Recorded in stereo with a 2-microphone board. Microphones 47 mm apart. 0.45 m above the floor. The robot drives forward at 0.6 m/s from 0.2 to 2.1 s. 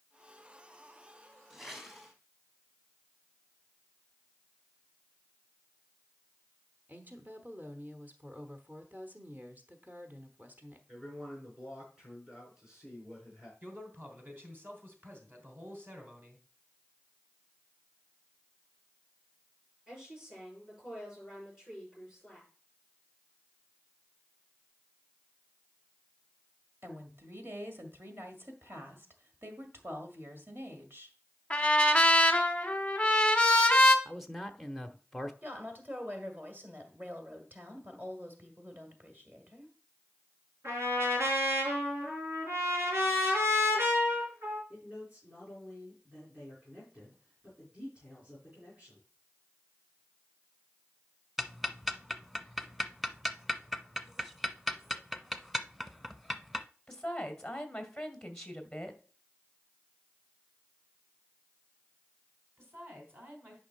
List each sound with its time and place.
1.5 s a whoosh: 5° right (ahead or behind), 1.4 m
6.9 s a woman speaking: 40° right (ahead or behind), 1.1 m
10.9 s a man speaking: 10° right (ahead or behind), 5.5 m
13.6 s a man speaking: 50° right (ahead or behind), 2.5 m
19.9 s a woman speaking: 10° right (ahead or behind), 7 m
26.8 s a woman speaking: 55° right (ahead or behind), 1.7 m
31.5 s a trumpet: 20° left (ahead or behind), 1.2 m
34.0 s a man speaking: 5° right (ahead or behind), 0.9 m
35.4 s a woman speaking: 45° right (ahead or behind), 1.9 m
40.6 s a trumpet: 75° right (ahead or behind), 4.5 m
44.7 s a man speaking: 20° right (ahead or behind), 4.5 m
51.4 s ticking: 5° right (ahead or behind), 0.5 m
56.9 s a woman speaking: 15° left (ahead or behind), 1.9 m
62.6 s a woman speaking: 55° right (ahead or behind), 3.5 m